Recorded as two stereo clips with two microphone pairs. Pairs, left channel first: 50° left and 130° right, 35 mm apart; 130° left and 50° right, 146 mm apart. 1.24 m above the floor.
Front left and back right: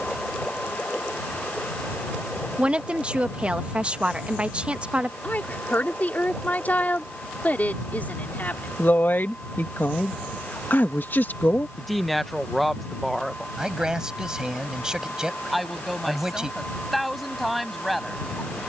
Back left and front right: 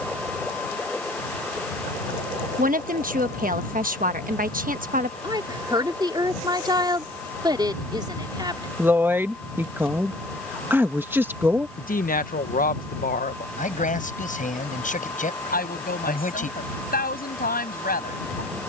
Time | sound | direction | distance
2.6 | a woman speaking | 70° right | ?
5.2 | a woman speaking | 10° left | ?
8.8 | a woman speaking | 25° left | ?
11.8 | a woman speaking | 140° left | ?
13.6 | a man speaking | 160° left | ?
15.5 | a woman speaking | 140° left | ?